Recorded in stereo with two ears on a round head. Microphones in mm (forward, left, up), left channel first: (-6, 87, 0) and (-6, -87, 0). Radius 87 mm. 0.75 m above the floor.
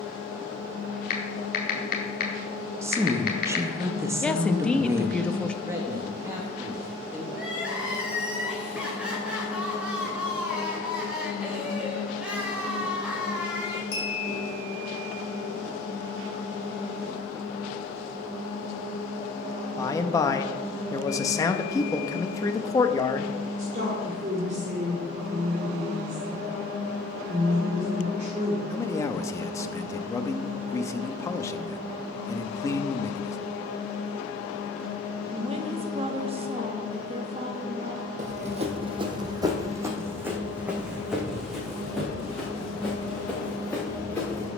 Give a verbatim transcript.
Soon she heard the sound yes, indeed, of the beautiful red path. By and by, there was a sound of people coming through the courtyard. How many hours he had spent in rubbing, greasing, and polishing them, and in cleaning the windows. When his brothers saw that their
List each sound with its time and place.
1.1 s typing on a keyboard: 45° left (ahead or behind), 2.5 m
2.8 s a woman speaking: 15° right (ahead or behind), 0.8 m
4.2 s a woman speaking: 5° left (ahead or behind), 0.6 m
5.6 s a man speaking: 15° right (ahead or behind), 1.2 m
7.3 s crying: 5° right (ahead or behind), 2.5 m
13.9 s a clink: 55° left (ahead or behind), 5 m
19.8 s a man speaking: 15° left (ahead or behind), 0.8 m
23.6 s a woman speaking: 35° right (ahead or behind), 2 m
28.7 s a man speaking: 15° left (ahead or behind), 0.7 m
35.3 s a woman speaking: 30° right (ahead or behind), 1.2 m
38.2 s running footsteps: 40° right (ahead or behind), 1.2 m; by 44.5 s 10° left (ahead or behind), 4 m